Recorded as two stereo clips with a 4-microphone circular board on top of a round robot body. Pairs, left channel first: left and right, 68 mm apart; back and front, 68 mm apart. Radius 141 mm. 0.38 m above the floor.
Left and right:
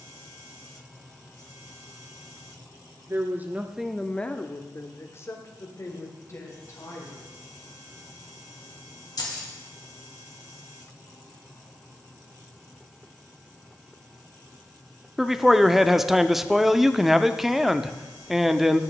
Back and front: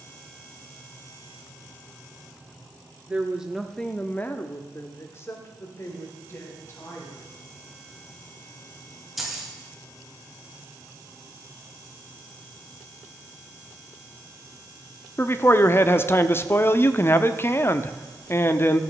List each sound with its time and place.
3.1 s a woman speaking: 65° right, 1.1 m; by 7.2 s 130° left, 3.5 m
9.2 s keys jangling: 85° left, 2.5 m
15.2 s a man speaking: 175° right, 0.8 m